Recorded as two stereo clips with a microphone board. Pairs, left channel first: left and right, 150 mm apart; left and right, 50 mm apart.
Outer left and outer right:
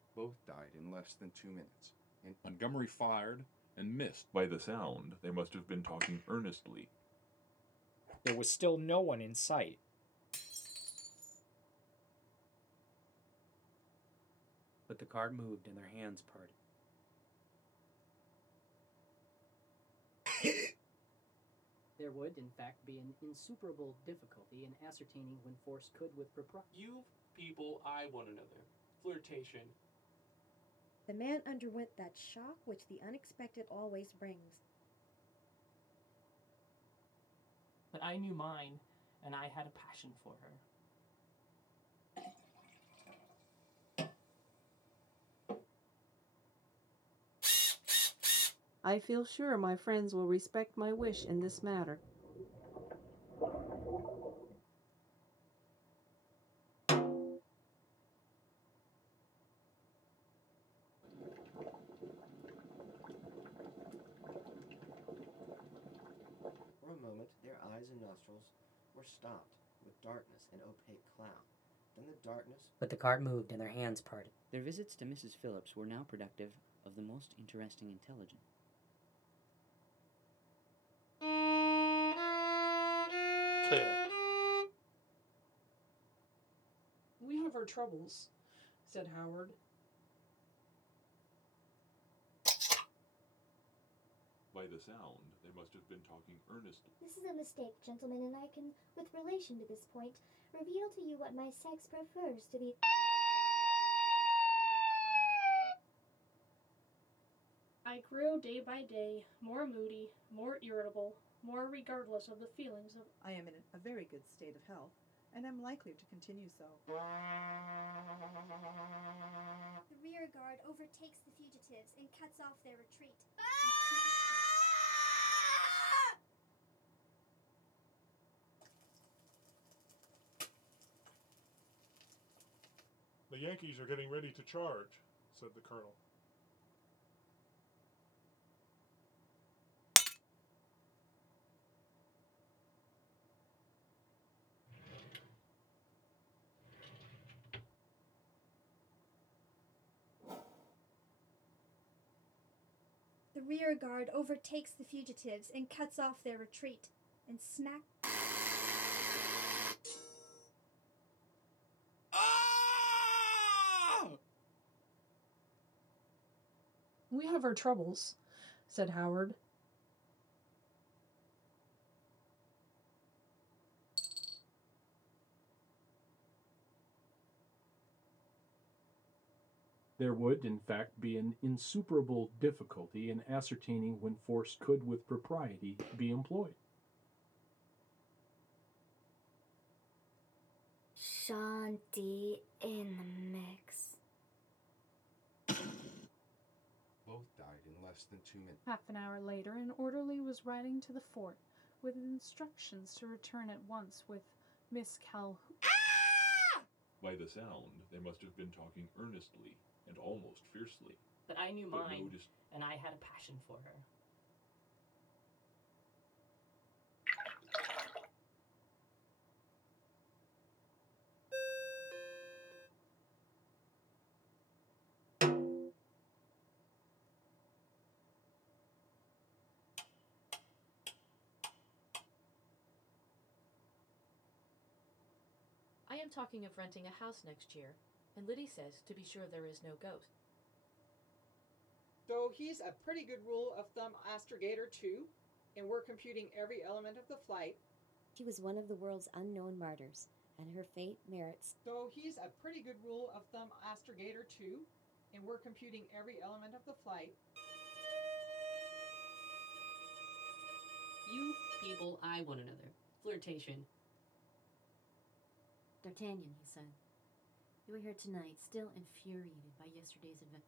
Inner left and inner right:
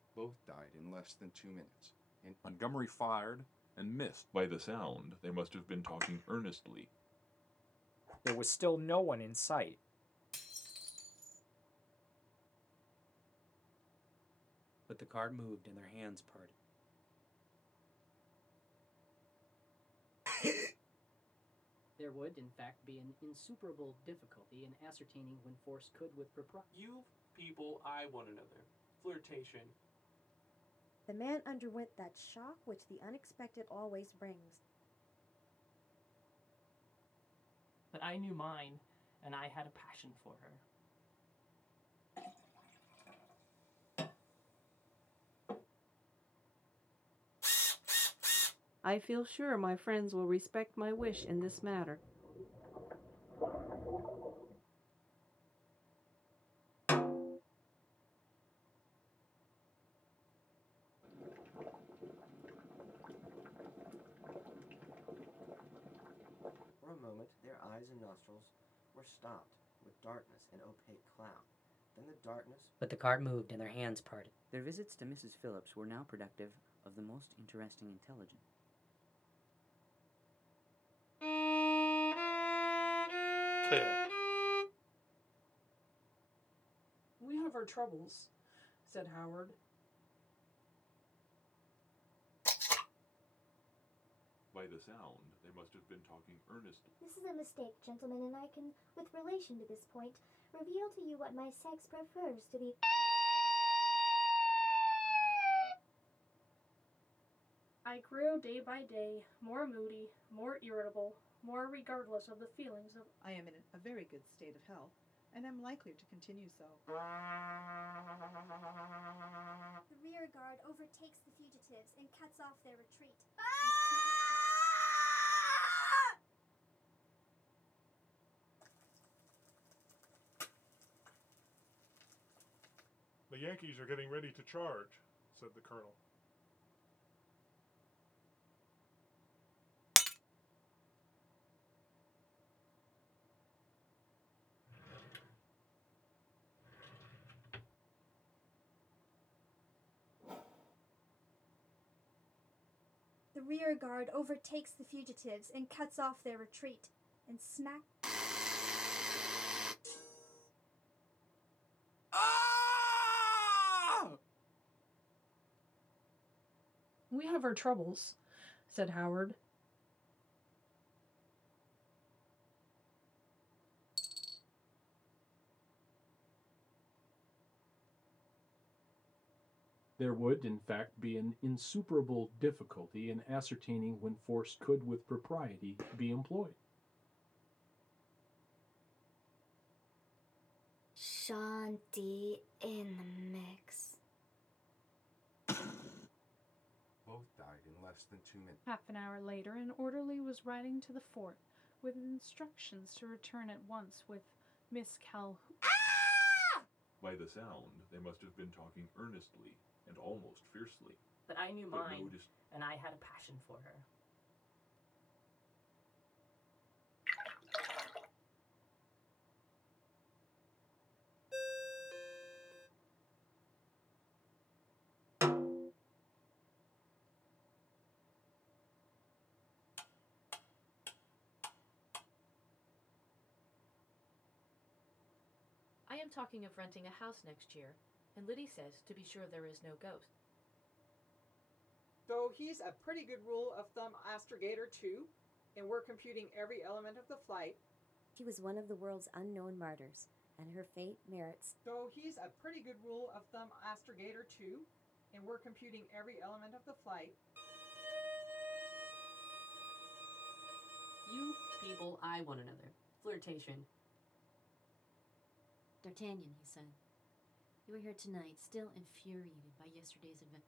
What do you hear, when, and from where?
0.1 s a man speaking: 15° left (ahead or behind), 0.7 m; by 2.3 s 20° right (ahead or behind), 1.6 m
2.4 s a man speaking: 75° left (ahead or behind), 0.6 m
4.3 s a man speaking: 15° right (ahead or behind), 0.9 m
5.9 s a crack: 80° right, 0.5 m
8.2 s a man speaking: 55° left (ahead or behind), 0.5 m
10.3 s dishes clattering: centre (ahead or behind), 1.6 m
14.9 s a man speaking: 10° right (ahead or behind), 0.8 m
20.3 s a gasp: 60° right (ahead or behind), 0.7 m
22.0 s a man speaking: 20° left (ahead or behind), 1.3 m
26.7 s a man speaking: 65° left (ahead or behind), 2.5 m
31.1 s a woman speaking: 70° left (ahead or behind), 0.6 m
37.9 s a woman speaking: 30° left (ahead or behind), 1.1 m
42.2 s a clink: 60° left (ahead or behind), 1.5 m
47.4 s a drill: 80° left, 1.7 m
48.8 s a woman speaking: 25° right (ahead or behind), 0.5 m
51.0 s a splash: 65° left (ahead or behind), 2.5 m
56.9 s a snare drum: 45° left (ahead or behind), 1.1 m
61.0 s boiling: 35° right (ahead or behind), 1.3 m
66.8 s a man speaking: 60° left (ahead or behind), 1.4 m
72.8 s a man speaking: 20° left (ahead or behind), 0.7 m
74.5 s a man speaking: 55° right (ahead or behind), 0.5 m
81.2 s a violin: 30° left (ahead or behind), 0.9 m
83.6 s a man speaking: 30° left (ahead or behind), 0.5 m
87.2 s a woman speaking: 80° left, 2.5 m
92.5 s tape being pulled: 55° left (ahead or behind), 2.0 m
94.5 s a man speaking: 40° left (ahead or behind), 1.0 m
97.0 s a woman speaking: 70° left (ahead or behind), 1.3 m
102.8 s a scream: 10° left (ahead or behind), 1.1 m
107.8 s a woman speaking: 60° left (ahead or behind), 2 m
113.2 s a woman speaking: 20° left (ahead or behind), 1.3 m
116.9 s a trumpet: 60° left (ahead or behind), 2 m
119.9 s a woman speaking: 80° left, 2 m
123.4 s a shout: 75° left (ahead or behind), 3 m
128.6 s frying: 70° left (ahead or behind), 1.8 m
133.3 s a man speaking: 35° left (ahead or behind), 0.8 m
140.0 s breaking glass: centre (ahead or behind), 0.6 m
144.7 s a drawer: 85° left, 2.5 m
150.2 s a whoosh: 20° right (ahead or behind), 1.4 m
153.3 s a woman speaking: 55° right (ahead or behind), 0.7 m
158.0 s a buzzer: 15° right (ahead or behind), 0.8 m
159.8 s a chime: 75° left (ahead or behind), 1.6 m
162.1 s a scream: 55° left (ahead or behind), 0.6 m
167.1 s a woman speaking: 25° right (ahead or behind), 0.7 m
174.0 s a dropped coin: 5° right (ahead or behind), 0.6 m
180.0 s a man speaking: 15° right (ahead or behind), 0.7 m
185.8 s a gunshot: 55° right (ahead or behind), 1.0 m
191.0 s a woman speaking: 10° left (ahead or behind), 1.6 m
195.5 s an explosion: 60° left (ahead or behind), 0.6 m
197.1 s a man speaking: 70° left (ahead or behind), 3 m
198.7 s a woman speaking: 25° left (ahead or behind), 0.8 m
205.6 s a scream: 55° left (ahead or behind), 1.1 m
207.0 s a man speaking: 75° left (ahead or behind), 1.7 m
211.3 s a woman speaking: 70° left (ahead or behind), 3 m
217.1 s a splash: 5° left (ahead or behind), 0.7 m
221.3 s a ringtone: 10° right (ahead or behind), 0.9 m
225.2 s a snare drum: 65° right (ahead or behind), 1.1 m
229.8 s cutlery clinking: 50° left (ahead or behind), 0.8 m
235.9 s a woman speaking: 30° left (ahead or behind), 1.7 m
242.1 s a woman speaking: 65° left (ahead or behind), 3 m
248.2 s a woman speaking: 45° right (ahead or behind), 0.5 m
251.7 s a woman speaking: 55° left (ahead or behind), 2 m
257.4 s a violin: 45° right (ahead or behind), 0.7 m
261.1 s a man speaking: 80° left, 3 m
265.8 s a woman speaking: 10° left (ahead or behind), 1.4 m